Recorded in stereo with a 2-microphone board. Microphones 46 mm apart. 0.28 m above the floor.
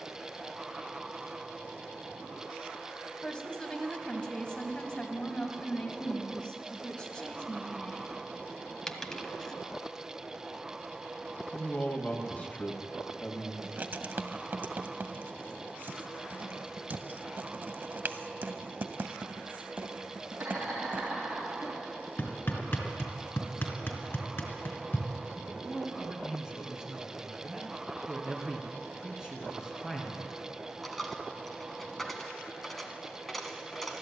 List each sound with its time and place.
3.2 s a woman speaking: 20° left (ahead or behind), 2 m
8.9 s a dropped coin: 15° left (ahead or behind), 0.8 m
11.5 s a man speaking: 35° left (ahead or behind), 1.5 m
13.6 s writing: 45° right (ahead or behind), 0.5 m
20.4 s laughter: 65° right (ahead or behind), 3 m
22.2 s hammering: 50° left (ahead or behind), 2.5 m
25.4 s a man speaking: 15° right (ahead or behind), 3 m
30.8 s a dropped coin: 5° left (ahead or behind), 1.2 m